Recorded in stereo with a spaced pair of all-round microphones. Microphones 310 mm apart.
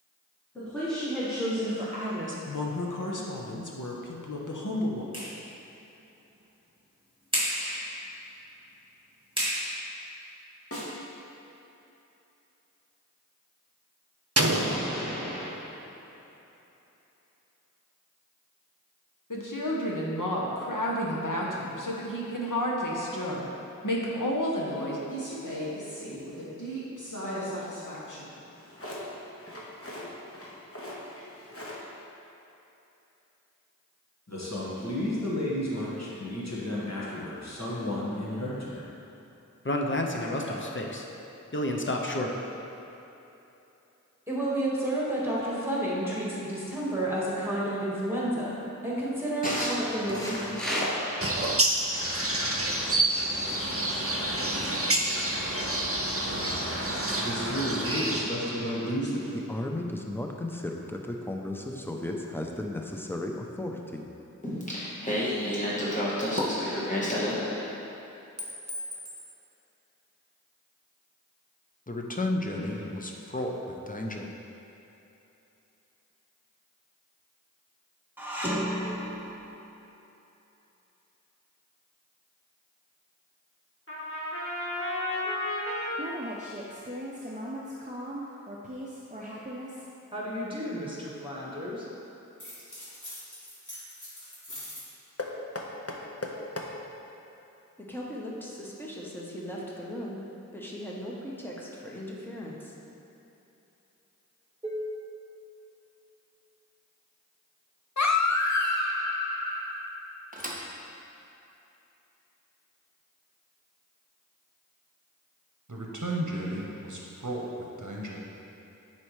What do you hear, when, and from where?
0.6 s a woman speaking: 5° left (ahead or behind), 1.7 m; by 2.4 s 45° right (ahead or behind), 0.5 m
2.5 s a woman speaking: 75° left (ahead or behind), 0.9 m
5.1 s a clap: 15° right (ahead or behind), 1.8 m
10.7 s a snare drum: 45° left (ahead or behind), 1.4 m
14.4 s an explosion: 50° right (ahead or behind), 0.6 m
19.3 s a woman speaking: 80° left, 1.0 m
25.1 s a woman speaking: 70° left (ahead or behind), 2.0 m
28.4 s a drawer: 45° left (ahead or behind), 1.0 m
34.3 s a man speaking: 55° left (ahead or behind), 1.4 m
39.6 s a man speaking: 40° left (ahead or behind), 0.6 m
44.3 s a woman speaking: 5° right (ahead or behind), 1.5 m
49.4 s footsteps: 25° left (ahead or behind), 1.4 m; by 50.9 s 5° right (ahead or behind), 1.3 m
51.2 s a bird: 45° right (ahead or behind), 0.6 m
57.2 s a man speaking: 35° left (ahead or behind), 1.3 m
59.3 s a man speaking: 5° left (ahead or behind), 0.5 m
64.4 s singing: 25° left (ahead or behind), 1.2 m
66.4 s a pop: 45° right (ahead or behind), 1.1 m
68.4 s a clink: 55° right (ahead or behind), 0.7 m
71.9 s a man speaking: 25° left (ahead or behind), 0.6 m
78.2 s dishes clattering: 5° right (ahead or behind), 0.9 m
83.9 s a trumpet: 40° left (ahead or behind), 1.2 m
86.0 s a woman speaking: 25° right (ahead or behind), 0.5 m
90.1 s a woman speaking: 15° right (ahead or behind), 1.1 m
92.4 s keys jangling: 70° left (ahead or behind), 1.9 m
95.2 s knocking: 50° left (ahead or behind), 0.6 m
97.8 s a woman speaking: 5° left (ahead or behind), 0.9 m
104.6 s dishes clattering: 20° right (ahead or behind), 0.7 m
108.0 s a baby crying: 60° left (ahead or behind), 0.6 m
110.3 s a thud: 25° right (ahead or behind), 0.8 m
115.7 s a man speaking: 70° right (ahead or behind), 0.8 m